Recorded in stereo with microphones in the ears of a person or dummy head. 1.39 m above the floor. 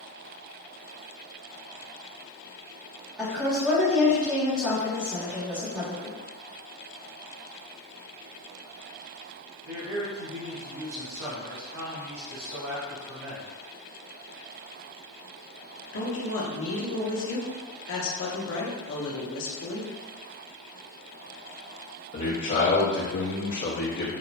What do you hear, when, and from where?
3.2 s a woman speaking: centre (ahead or behind), 0.7 m
9.7 s a man speaking: 70° right (ahead or behind), 0.7 m
15.9 s a woman speaking: 60° left (ahead or behind), 0.8 m
22.1 s a man speaking: 40° left (ahead or behind), 0.7 m